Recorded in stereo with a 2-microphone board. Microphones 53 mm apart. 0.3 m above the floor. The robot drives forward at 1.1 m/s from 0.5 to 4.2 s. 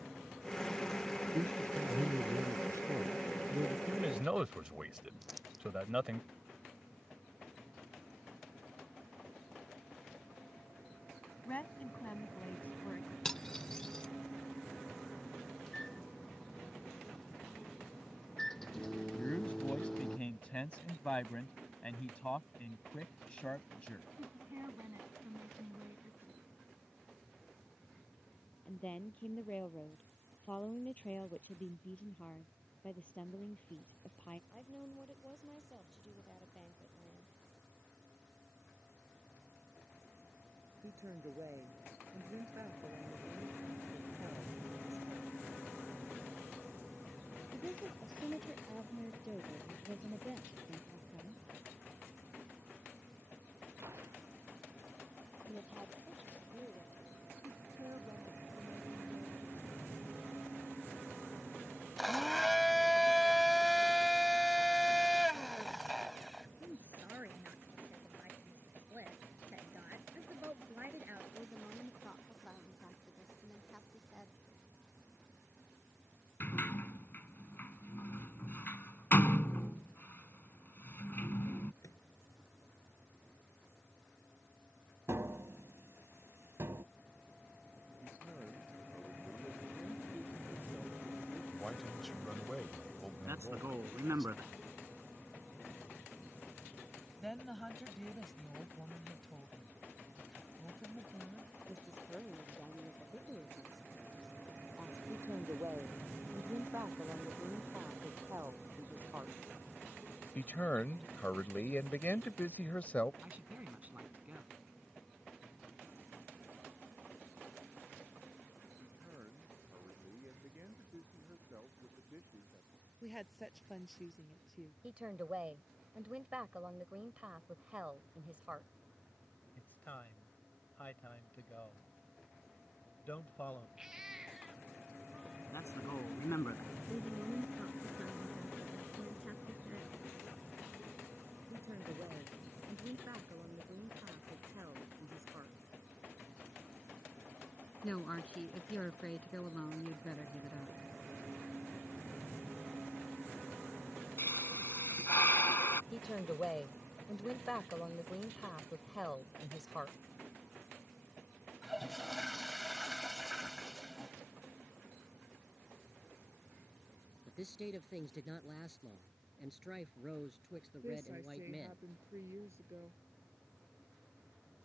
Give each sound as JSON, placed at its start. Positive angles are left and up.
{"t": 1.3, "sound": "a man speaking", "side_deg": -65}
{"t": 3.9, "sound": "a man speaking", "side_deg": -20}
{"t": 5.2, "sound": "crumpling", "side_deg": -5}
{"t": 11.4, "sound": "a woman speaking", "side_deg": 30}
{"t": 13.2, "sound": "cutlery clinking", "side_deg": 15}
{"t": 15.7, "sound": "a microwave", "side_deg": 10}
{"t": 19.2, "sound": "a man speaking", "side_deg": 25}
{"t": 24.1, "sound": "a woman speaking", "side_deg": -50}
{"t": 28.6, "sound": "a woman speaking", "side_deg": 25}
{"t": 34.5, "sound": "a woman speaking", "side_deg": 10}
{"t": 40.8, "sound": "a woman speaking", "side_deg": -60}
{"t": 47.5, "sound": "a woman speaking", "side_deg": -20}
{"t": 53.8, "sound": "a gunshot", "side_deg": -50}
{"t": 55.5, "sound": "a woman speaking", "side_deg": -25}
{"t": 57.4, "sound": "a woman speaking", "side_deg": -70}
{"t": 62.0, "sound": "a blender", "side_deg": 5}
{"t": 66.6, "sound": "a woman speaking", "side_deg": -35}
{"t": 71.3, "sound": "a woman speaking", "side_deg": 5}
{"t": 76.4, "sound": "a sliding door", "side_deg": 40}
{"t": 81.8, "sound": "a microwave", "side_deg": 70}
{"t": 85.1, "sound": "tapping", "side_deg": -55}
{"t": 88.0, "sound": "a man speaking", "side_deg": -25}
{"t": 91.5, "sound": "a man speaking", "side_deg": 10}
{"t": 93.3, "sound": "a man speaking", "side_deg": -60}
{"t": 97.2, "sound": "a woman speaking", "side_deg": 5}
{"t": 101.7, "sound": "a woman speaking", "side_deg": -15}
{"t": 105.1, "sound": "a woman speaking", "side_deg": -45}
{"t": 110.3, "sound": "a man speaking", "side_deg": 30}
{"t": 113.2, "sound": "a man speaking", "side_deg": -30}
{"t": 118.8, "sound": "a man speaking", "side_deg": -40}
{"t": 123.0, "sound": "a woman speaking", "side_deg": 0}
{"t": 124.8, "sound": "a woman speaking", "side_deg": -25}
{"t": 129.6, "sound": "a man speaking", "side_deg": 35}
{"t": 133.8, "sound": "a baby crying", "side_deg": -15}
{"t": 135.5, "sound": "a man speaking", "side_deg": 65}
{"t": 136.9, "sound": "a woman speaking", "side_deg": -20}
{"t": 141.5, "sound": "a woman speaking", "side_deg": -65}
{"t": 147.8, "sound": "a woman speaking", "side_deg": 20}
{"t": 154.2, "sound": "a pop", "side_deg": 45}
{"t": 155.9, "sound": "a woman speaking", "side_deg": 15}
{"t": 161.6, "sound": "a toilet flushing", "side_deg": -5}
{"t": 167.3, "sound": "a man speaking", "side_deg": -5}
{"t": 170.8, "sound": "a woman speaking", "side_deg": -60}